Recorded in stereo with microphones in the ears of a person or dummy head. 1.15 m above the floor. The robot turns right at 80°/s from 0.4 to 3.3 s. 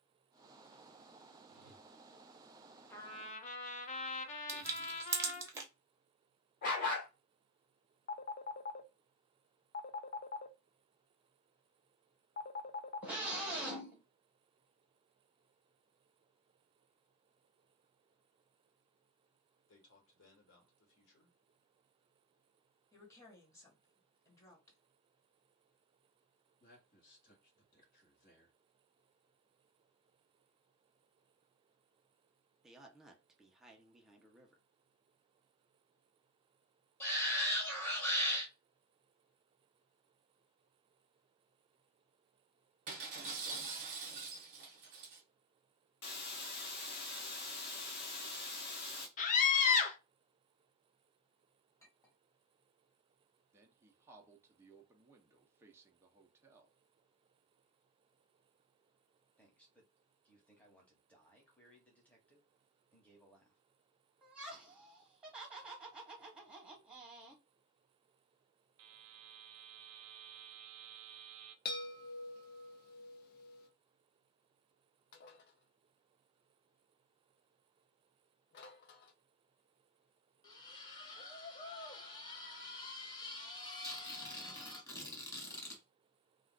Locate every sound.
1.5 s a whoosh: 155° right, 1.1 m; by 1.9 s 120° right, 1.1 m
2.9 s a trumpet: 10° left, 0.6 m; by 5.5 s 40° left, 0.6 m
4.5 s crushing: 15° right (ahead or behind), 1.0 m
6.6 s a dog barking: 45° left (ahead or behind), 0.7 m
8.1 s a phone ringing: 55° left (ahead or behind), 0.5 m
13.0 s a scream: 5° right (ahead or behind), 0.8 m
19.7 s a man speaking: 70° left (ahead or behind), 1.4 m
22.9 s a woman speaking: 15° left (ahead or behind), 1.6 m
26.6 s a man speaking: 45° left (ahead or behind), 1.5 m
32.6 s a man speaking: 5° right (ahead or behind), 0.7 m
37.0 s a shout: 10° left (ahead or behind), 1.7 m
42.9 s breaking glass: 45° right (ahead or behind), 1.2 m
46.0 s a hiss: 55° left (ahead or behind), 0.7 m
49.2 s a scream: 40° left (ahead or behind), 0.9 m
51.8 s a clink: 10° left (ahead or behind), 1.6 m
53.5 s a man speaking: 15° right (ahead or behind), 0.6 m
59.4 s a man speaking: 10° left (ahead or behind), 0.8 m
64.2 s laughter: 5° right (ahead or behind), 0.7 m
68.8 s a buzzer: 85° right, 0.5 m
71.7 s a chime: 50° left (ahead or behind), 0.7 m
75.1 s dishes clattering: 55° left (ahead or behind), 0.6 m
80.4 s a splash: 20° left (ahead or behind), 0.7 m
83.8 s tearing paper: 10° left (ahead or behind), 1.8 m